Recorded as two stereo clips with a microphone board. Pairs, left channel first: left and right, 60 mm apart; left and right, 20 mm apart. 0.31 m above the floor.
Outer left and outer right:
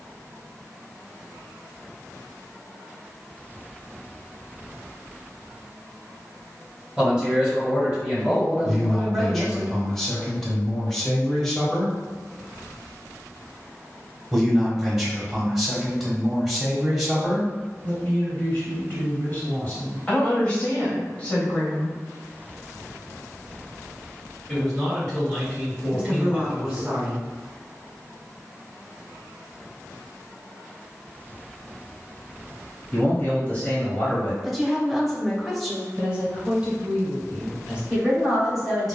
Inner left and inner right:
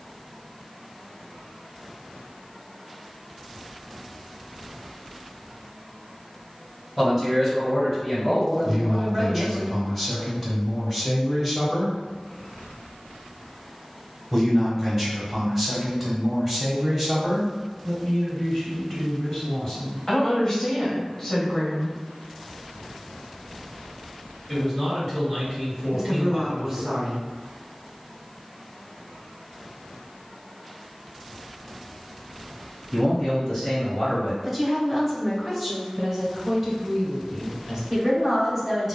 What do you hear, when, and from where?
7.0 s a man speaking: 10° right (ahead or behind), 1.8 m
8.6 s a man speaking: 5° left (ahead or behind), 1.0 m
14.3 s a man speaking: 5° right (ahead or behind), 1.2 m
17.8 s a man speaking: 30° left (ahead or behind), 1.9 m
20.1 s a woman speaking: 25° left (ahead or behind), 1.2 m
24.5 s a man speaking: 10° left (ahead or behind), 1.6 m
25.9 s a man speaking: 10° right (ahead or behind), 1.4 m
32.9 s a man speaking: 25° left (ahead or behind), 1.5 m
34.4 s a woman speaking: centre (ahead or behind), 0.9 m
36.0 s a woman speaking: 20° right (ahead or behind), 1.0 m
37.9 s a woman speaking: centre (ahead or behind), 1.9 m